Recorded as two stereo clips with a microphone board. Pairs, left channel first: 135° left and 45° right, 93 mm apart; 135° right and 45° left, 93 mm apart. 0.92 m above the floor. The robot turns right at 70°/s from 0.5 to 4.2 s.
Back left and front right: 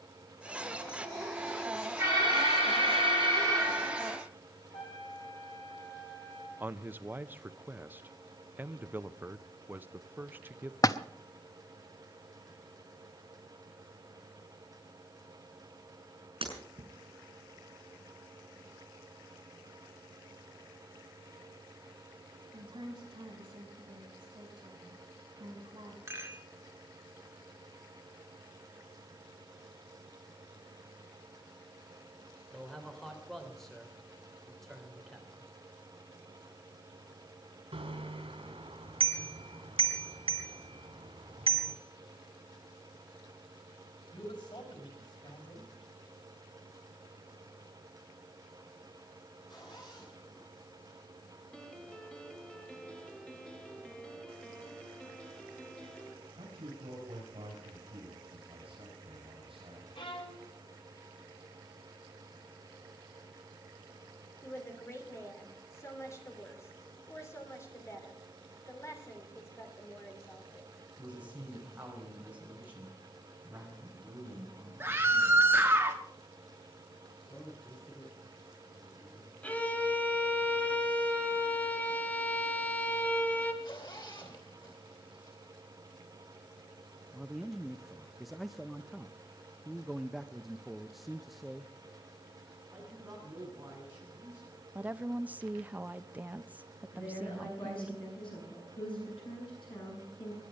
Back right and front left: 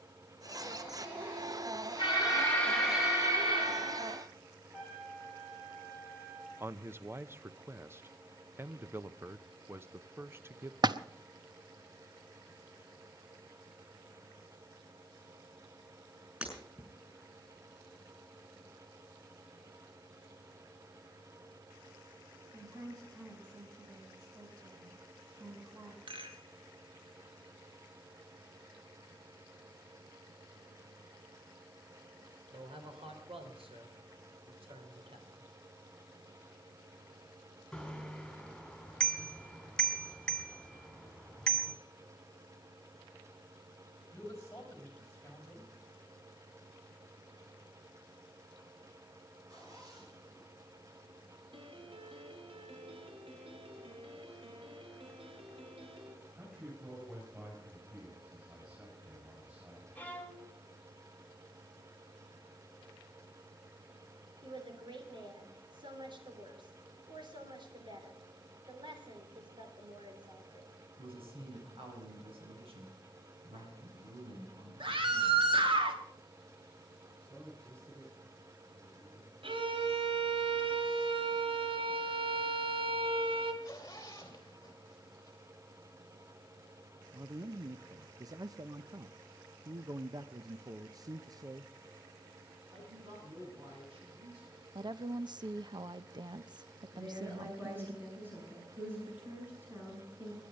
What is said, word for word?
On his wife's request, M. de Villefort was the first to give them. From time to time, the Saint-Hubert spoke to him from the cloud. You'll have a hot run, sir, returned the captain. You assaulted me, scoundrel. Report went by confused by something outside. He was a great man, so much the worse, or so much the better. The lesson is but the more exalted. It was a scene of power and resolution, rather than ruin on the So this is it. While the engine recalled, his eyes fell on top, who, going backwards and forwards, seemed to say, I do not know why I should do so. Let everyone see how I dance. Let them see how I dance.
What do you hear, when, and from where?
2.0 s an alarm: 110° right, 7.5 m; by 4.2 s 45° left, 7.5 m
4.7 s a trumpet: 135° left, 6 m
6.6 s a man speaking: 5° left, 0.5 m
10.8 s a splash: 85° left, 0.5 m
16.4 s breaking glass: 30° right, 6 m
22.5 s a woman speaking: 5° right, 7 m
26.1 s a rattle: 20° left, 2 m
32.5 s a man speaking: 50° left, 3.5 m
37.7 s a bicycle bell: 50° right, 2 m
44.1 s a man speaking: 160° left, 6.5 m
49.5 s a zipper: 95° left, 7.5 m
51.5 s a piano: 55° left, 2 m
56.4 s a man speaking: 25° right, 5.5 m
60.0 s a violin: 155° left, 1.8 m
64.4 s a woman speaking: 75° left, 3.5 m
71.0 s a man speaking: 30° left, 5 m
74.8 s a scream: 25° left, 1.4 m
77.2 s a man speaking: 110° left, 10 m
79.4 s a violin: 60° left, 2 m
83.6 s a zipper: 170° left, 3 m
87.1 s a man speaking: 45° left, 0.5 m
92.7 s a man speaking: 25° left, 8.5 m
94.8 s a woman speaking: 25° left, 0.5 m
96.9 s a woman speaking: 115° left, 10 m